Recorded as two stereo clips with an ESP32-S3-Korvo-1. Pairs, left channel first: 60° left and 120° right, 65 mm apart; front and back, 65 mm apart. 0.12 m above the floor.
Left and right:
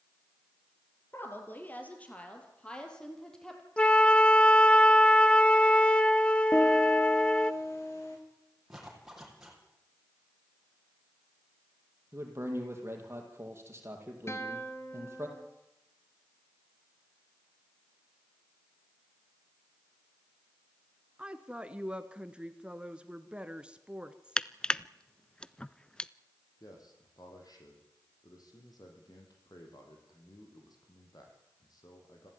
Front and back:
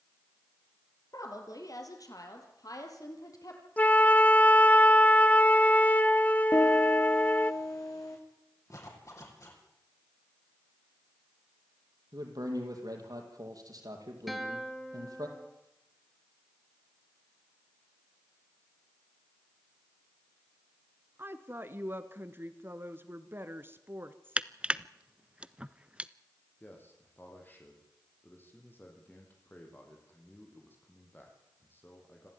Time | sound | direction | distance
1.1 | a woman speaking | 10° left | 3.5 m
3.8 | a flute | 10° left | 0.8 m
6.5 | a piano | 20° left | 5 m
8.7 | a zipper | 35° right | 5 m
12.1 | a man speaking | 170° right | 4.5 m
14.3 | a guitar | 90° left | 2.5 m
21.2 | a woman speaking | straight behind | 1.2 m
24.4 | crushing | 120° left | 0.6 m
26.6 | a man speaking | 55° left | 5 m